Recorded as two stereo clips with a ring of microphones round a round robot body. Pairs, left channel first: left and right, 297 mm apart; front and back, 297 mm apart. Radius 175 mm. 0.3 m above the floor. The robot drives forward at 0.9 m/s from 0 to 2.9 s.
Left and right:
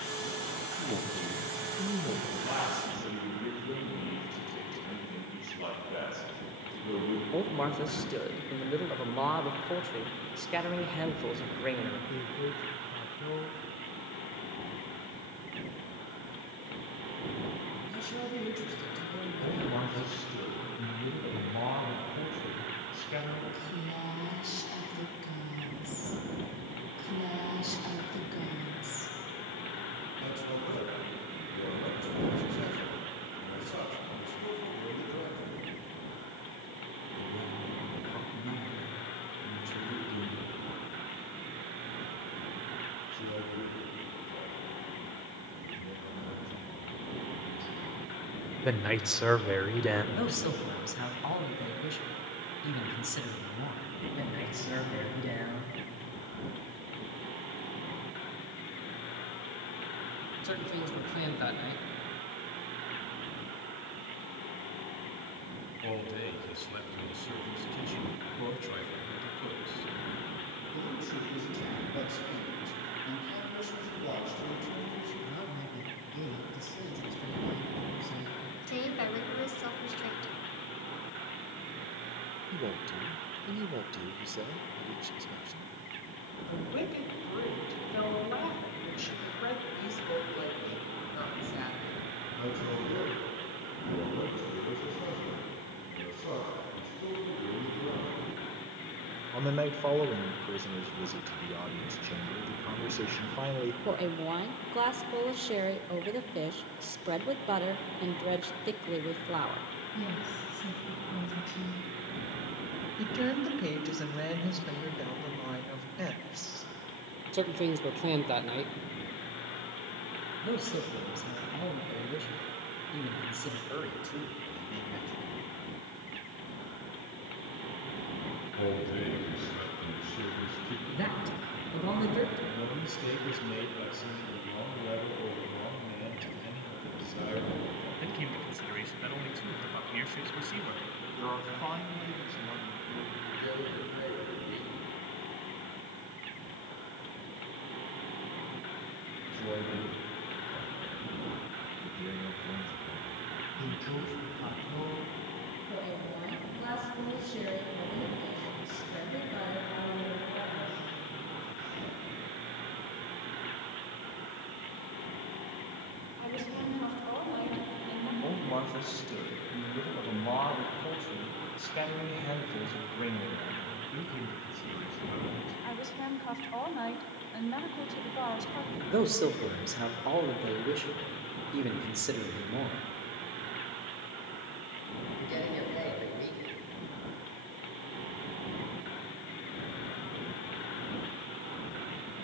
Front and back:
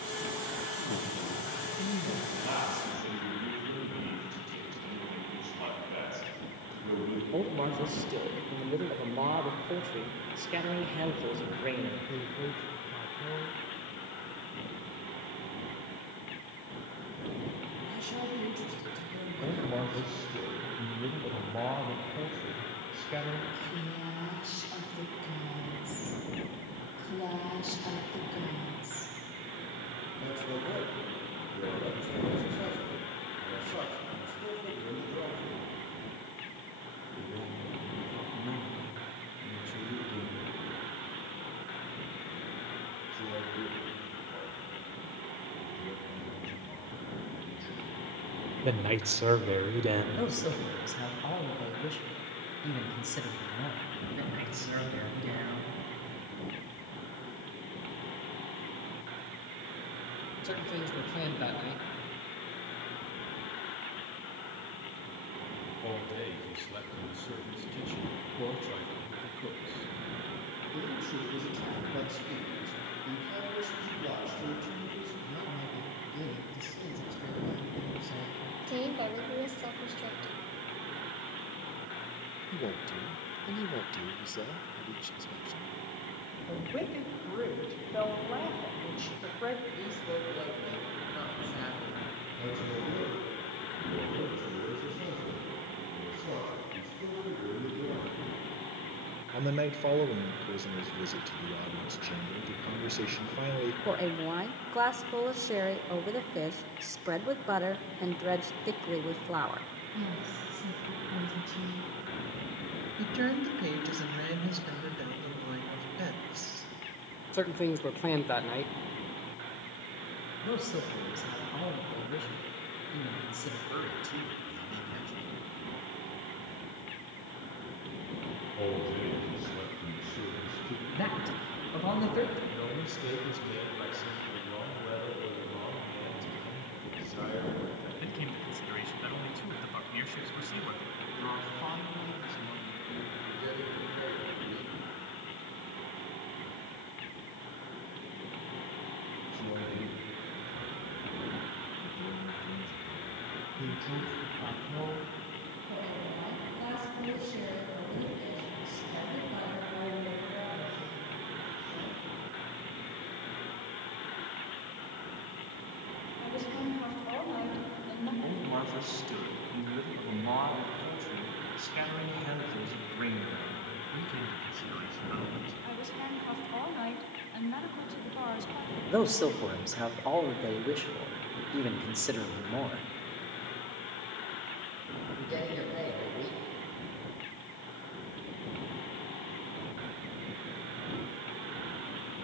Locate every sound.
0.8 s a man speaking: 15° left, 6 m; by 2.2 s 20° left, 5 m
2.3 s a man speaking: 145° left, 8 m
7.3 s a man speaking: 175° left, 1.6 m
12.1 s a man speaking: 70° left, 1.1 m
17.9 s a man speaking: 150° left, 4.5 m
19.4 s a man speaking: 95° left, 2 m
23.5 s a woman speaking: 75° left, 6.5 m
30.2 s a man speaking: 70° left, 9 m
37.2 s a man speaking: 95° left, 5.5 m
43.1 s a man speaking: 75° left, 9 m
48.6 s a man speaking: 175° right, 0.9 m
50.1 s a man speaking: 65° left, 2.5 m
54.1 s a man speaking: 155° left, 5 m
60.4 s a man speaking: 60° left, 2.5 m
65.8 s a man speaking: 70° left, 2.5 m
70.7 s a man speaking: 115° left, 8 m
75.2 s a man speaking: 45° left, 5.5 m
78.6 s a woman speaking: 110° left, 1.9 m
82.5 s a man speaking: 50° right, 1.1 m
86.5 s a woman speaking: 85° left, 2.5 m
89.8 s a woman speaking: 85° left, 4.5 m
92.4 s a man speaking: 115° left, 5.5 m
99.3 s a man speaking: 165° right, 1.0 m
103.8 s a woman speaking: 115° right, 1.0 m
109.9 s a woman speaking: 145° left, 3.5 m
113.0 s a woman speaking: straight behind, 1.9 m
117.3 s a man speaking: 70° right, 0.9 m
120.4 s a man speaking: 30° left, 4 m
123.7 s a man speaking: 175° right, 2.5 m
128.6 s a man speaking: 60° left, 3 m
130.9 s a man speaking: 30° left, 5 m
132.5 s a man speaking: 30° left, 3 m
138.0 s a man speaking: 30° right, 3 m
141.2 s a man speaking: 5° left, 3.5 m
143.2 s a man speaking: 135° left, 5.5 m
149.3 s a man speaking: 5° left, 2.5 m
153.6 s a man speaking: 100° left, 2.5 m
155.7 s a woman speaking: 145° left, 8 m
159.7 s a woman speaking: 90° left, 9 m
166.2 s a woman speaking: 50° left, 9 m
168.2 s a man speaking: 160° left, 2.5 m
173.9 s a man speaking: 170° right, 3.5 m
175.6 s a woman speaking: 15° left, 3 m
178.9 s a man speaking: 95° right, 1.4 m
185.2 s a man speaking: 85° left, 6 m